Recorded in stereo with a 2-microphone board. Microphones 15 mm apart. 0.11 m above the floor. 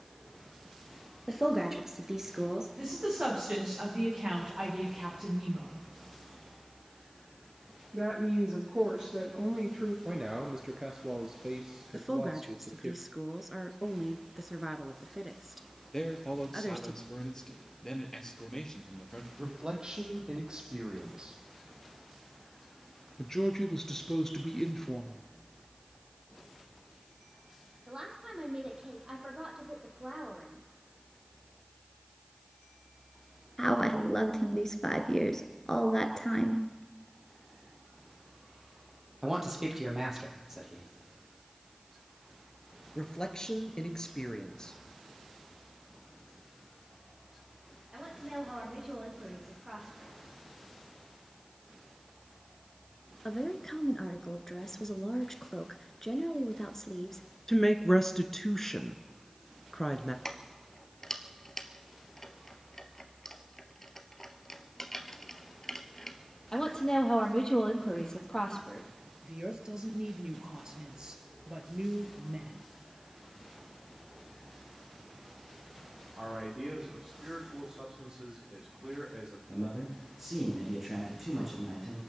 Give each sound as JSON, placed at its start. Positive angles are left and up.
{"t": 1.3, "sound": "a woman speaking", "side_deg": -10, "distance_m": 2.5}
{"t": 2.8, "sound": "a woman speaking", "side_deg": -70, "distance_m": 8.5}
{"t": 7.9, "sound": "a woman speaking", "side_deg": -40, "distance_m": 5.5}
{"t": 10.1, "sound": "a man speaking", "side_deg": -35, "distance_m": 1.6}
{"t": 11.9, "sound": "a woman speaking", "side_deg": -10, "distance_m": 1.2}
{"t": 15.9, "sound": "a man speaking", "side_deg": 25, "distance_m": 2.5}
{"t": 19.4, "sound": "a man speaking", "side_deg": -60, "distance_m": 3.5}
{"t": 23.2, "sound": "a woman speaking", "side_deg": 25, "distance_m": 1.7}
{"t": 27.9, "sound": "a woman speaking", "side_deg": -55, "distance_m": 3.5}
{"t": 33.6, "sound": "a woman speaking", "side_deg": 25, "distance_m": 1.7}
{"t": 39.2, "sound": "a man speaking", "side_deg": -30, "distance_m": 4.0}
{"t": 43.0, "sound": "a man speaking", "side_deg": 40, "distance_m": 1.9}
{"t": 47.9, "sound": "a woman speaking", "side_deg": -65, "distance_m": 9.5}
{"t": 53.2, "sound": "a woman speaking", "side_deg": 25, "distance_m": 1.3}
{"t": 57.5, "sound": "a woman speaking", "side_deg": 15, "distance_m": 1.1}
{"t": 60.2, "sound": "keys jangling", "side_deg": 25, "distance_m": 1.3}
{"t": 66.5, "sound": "a woman speaking", "side_deg": 40, "distance_m": 3.0}
{"t": 69.2, "sound": "a woman speaking", "side_deg": -50, "distance_m": 2.0}
{"t": 76.2, "sound": "a man speaking", "side_deg": -55, "distance_m": 6.5}
{"t": 79.5, "sound": "a man speaking", "side_deg": -20, "distance_m": 9.0}